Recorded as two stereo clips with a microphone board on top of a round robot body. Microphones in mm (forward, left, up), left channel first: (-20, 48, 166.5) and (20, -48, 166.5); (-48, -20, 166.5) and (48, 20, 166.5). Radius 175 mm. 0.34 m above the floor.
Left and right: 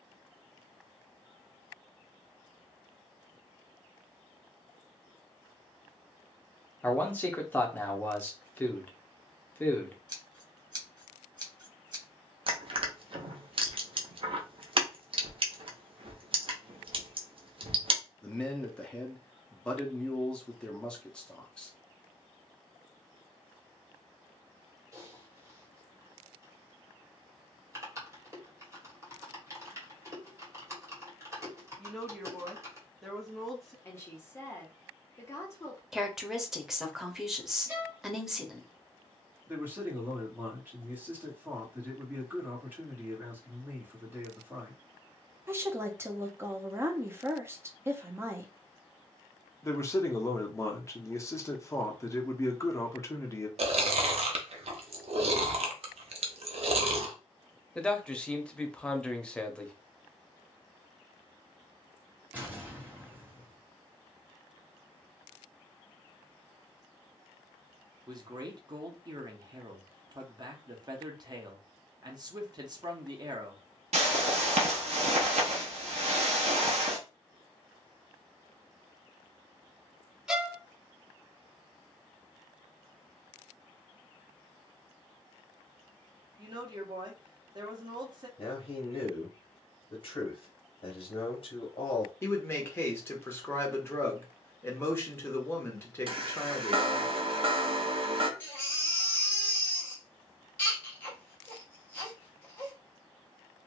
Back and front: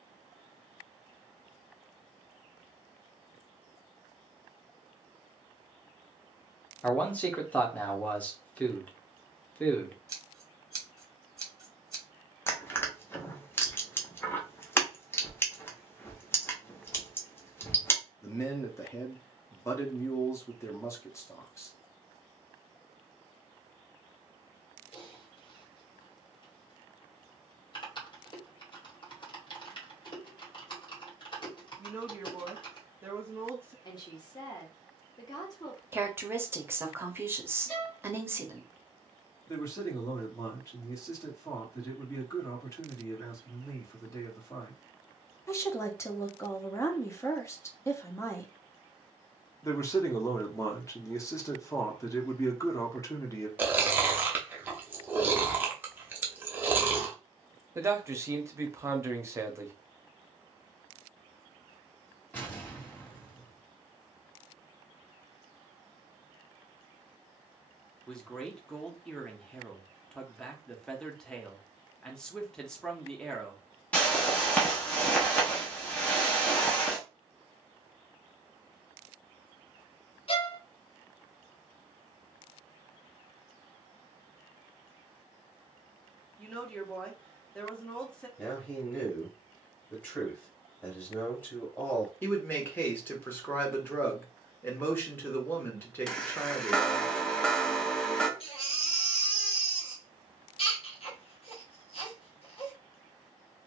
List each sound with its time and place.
6.8 s a man speaking: 155° left, 1.0 m
10.1 s scissors: 30° right, 1.4 m
12.5 s crushing: 90° right, 0.8 m
18.2 s a man speaking: 175° right, 0.8 m
24.9 s typing on a keyboard: 125° right, 1.5 m
31.8 s a woman speaking: 20° left, 1.4 m
33.9 s a woman speaking: 170° left, 1.1 m
35.9 s a woman speaking: 10° left, 0.9 m
37.7 s a violin: 115° right, 1.7 m
39.5 s a man speaking: 125° right, 1.6 m
45.5 s a woman speaking: 115° right, 0.9 m
49.6 s a man speaking: 160° left, 1.0 m
53.6 s chewing: 50° right, 0.6 m
57.8 s a man speaking: 45° left, 0.8 m
62.3 s an explosion: 110° right, 1.6 m
68.1 s a man speaking: 75° right, 1.0 m
73.9 s a whoosh: 80° right, 0.7 m
80.3 s a violin: 150° right, 0.7 m
86.4 s a woman speaking: 80° right, 1.2 m
88.4 s a man speaking: 130° left, 1.5 m
92.2 s a man speaking: 155° left, 1.4 m
96.1 s a chime: 75° right, 0.8 m
98.4 s a baby crying: 175° right, 1.3 m